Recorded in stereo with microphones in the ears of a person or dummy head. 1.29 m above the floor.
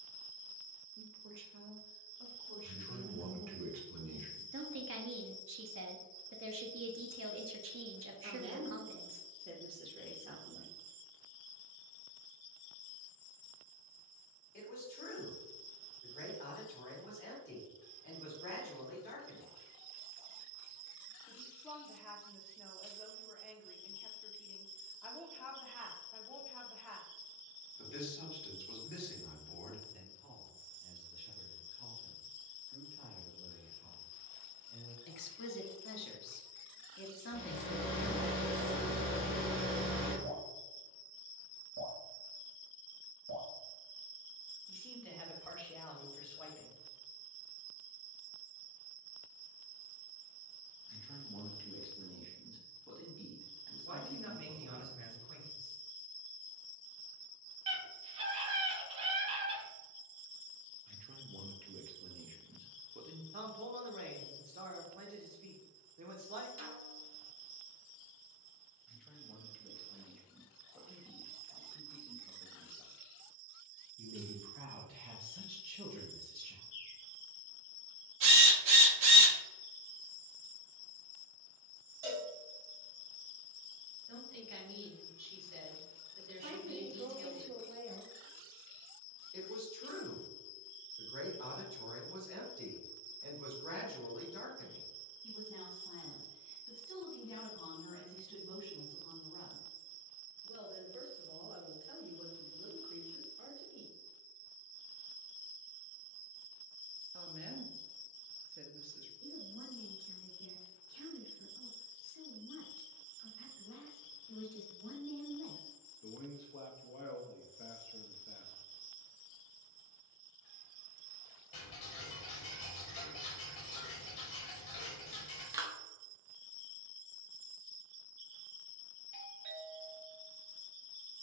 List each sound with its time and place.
1.0 s a woman speaking: 40° right (ahead or behind), 0.6 m; by 3.6 s 75° right (ahead or behind), 1.9 m
2.6 s a man speaking: 70° right (ahead or behind), 1.3 m
4.5 s a woman speaking: 60° right (ahead or behind), 0.6 m
8.2 s a woman speaking: 30° right (ahead or behind), 1.0 m
14.5 s a man speaking: 45° left (ahead or behind), 1.2 m
21.3 s a woman speaking: 5° left (ahead or behind), 0.7 m
27.8 s a man speaking: 55° left (ahead or behind), 1.0 m
29.9 s a man speaking: 85° right, 1.6 m
35.1 s a woman speaking: 60° left (ahead or behind), 0.8 m
37.3 s a rattle: 30° left (ahead or behind), 1.5 m
40.2 s dripping: 75° right (ahead or behind), 1.2 m
44.7 s a man speaking: 10° left (ahead or behind), 0.9 m
50.9 s a man speaking: 15° left (ahead or behind), 1.0 m
53.9 s a man speaking: 75° right (ahead or behind), 1.8 m
57.7 s a scream: 30° right (ahead or behind), 1.1 m
60.9 s a man speaking: 40° right (ahead or behind), 0.6 m
63.3 s a man speaking: 45° right (ahead or behind), 0.7 m
66.6 s a snare drum: 35° right (ahead or behind), 0.9 m
68.9 s a man speaking: 5° right (ahead or behind), 0.9 m
74.0 s a woman speaking: 30° right (ahead or behind), 0.7 m
76.7 s a bird: 35° left (ahead or behind), 0.6 m
78.2 s a drill: 70° right (ahead or behind), 1.6 m
82.0 s a cowbell: 20° right (ahead or behind), 1.4 m
84.1 s a woman speaking: 80° right, 1.8 m
86.4 s a woman speaking: 50° right (ahead or behind), 1.5 m
89.3 s a man speaking: 50° right (ahead or behind), 1.8 m
95.2 s a woman speaking: 20° left (ahead or behind), 1.2 m
100.4 s a woman speaking: 70° right (ahead or behind), 0.9 m
107.1 s a woman speaking: 35° right (ahead or behind), 0.5 m
109.2 s a woman speaking: 65° left (ahead or behind), 0.9 m
116.0 s a man speaking: 45° left (ahead or behind), 0.6 m
121.5 s ticking: 35° left (ahead or behind), 1.4 m
125.5 s a clap: 15° right (ahead or behind), 0.5 m
129.1 s a doorbell: 70° right (ahead or behind), 2.0 m